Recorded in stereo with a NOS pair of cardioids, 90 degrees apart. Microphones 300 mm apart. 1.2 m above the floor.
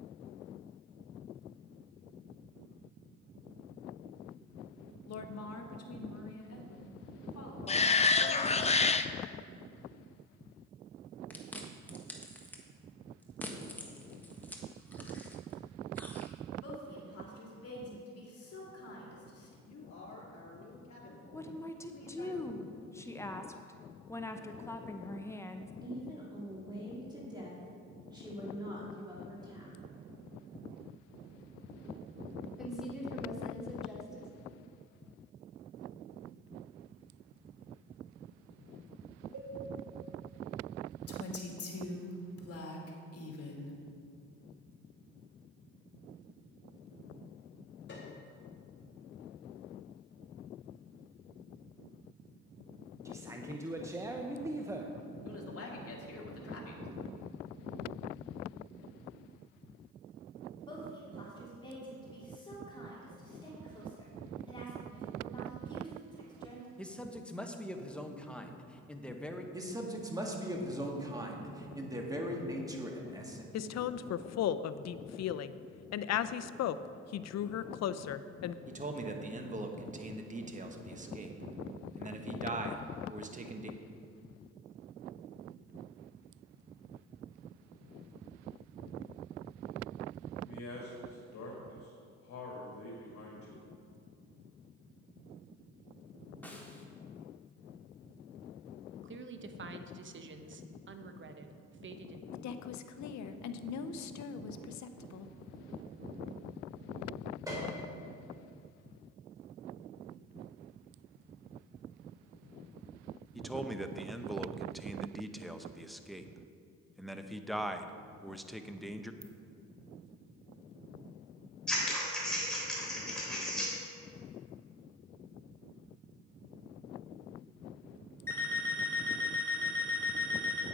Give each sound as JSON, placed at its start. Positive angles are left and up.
{"t": 5.1, "sound": "a woman speaking", "azimuth_deg": 60, "distance_m": 1.0}
{"t": 7.7, "sound": "a shout", "azimuth_deg": 20, "distance_m": 0.7}
{"t": 11.3, "sound": "chewing", "azimuth_deg": 5, "distance_m": 1.3}
{"t": 16.6, "sound": "a woman speaking", "azimuth_deg": 50, "distance_m": 2.5}
{"t": 19.6, "sound": "a man speaking", "azimuth_deg": 65, "distance_m": 3.5}
{"t": 21.3, "sound": "a woman speaking", "azimuth_deg": 10, "distance_m": 0.7}
{"t": 25.8, "sound": "a woman speaking", "azimuth_deg": -15, "distance_m": 2.5}
{"t": 32.6, "sound": "a woman speaking", "azimuth_deg": 0, "distance_m": 3.0}
{"t": 39.3, "sound": "a cowbell", "azimuth_deg": -70, "distance_m": 1.7}
{"t": 41.1, "sound": "a woman speaking", "azimuth_deg": 55, "distance_m": 2.5}
{"t": 47.9, "sound": "a piano", "azimuth_deg": 40, "distance_m": 3.0}
{"t": 53.0, "sound": "a man speaking", "azimuth_deg": -10, "distance_m": 0.8}
{"t": 55.2, "sound": "a man speaking", "azimuth_deg": 50, "distance_m": 2.5}
{"t": 60.7, "sound": "a woman speaking", "azimuth_deg": 15, "distance_m": 3.0}
{"t": 66.8, "sound": "a man speaking", "azimuth_deg": 5, "distance_m": 1.1}
{"t": 69.5, "sound": "a man speaking", "azimuth_deg": -10, "distance_m": 1.7}
{"t": 73.5, "sound": "a woman speaking", "azimuth_deg": 60, "distance_m": 0.5}
{"t": 78.7, "sound": "a man speaking", "azimuth_deg": -25, "distance_m": 1.3}
{"t": 90.4, "sound": "a man speaking", "azimuth_deg": 65, "distance_m": 2.0}
{"t": 96.4, "sound": "a snare drum", "azimuth_deg": 5, "distance_m": 1.6}
{"t": 99.0, "sound": "a woman speaking", "azimuth_deg": -40, "distance_m": 1.0}
{"t": 102.3, "sound": "a woman speaking", "azimuth_deg": 70, "distance_m": 0.8}
{"t": 107.5, "sound": "a piano", "azimuth_deg": -10, "distance_m": 4.5}
{"t": 113.3, "sound": "a man speaking", "azimuth_deg": 0, "distance_m": 0.8}
{"t": 119.2, "sound": "a ringtone", "azimuth_deg": -70, "distance_m": 0.9}
{"t": 121.7, "sound": "scissors", "azimuth_deg": 0, "distance_m": 3.5}
{"t": 128.3, "sound": "an alarm clock", "azimuth_deg": 10, "distance_m": 3.5}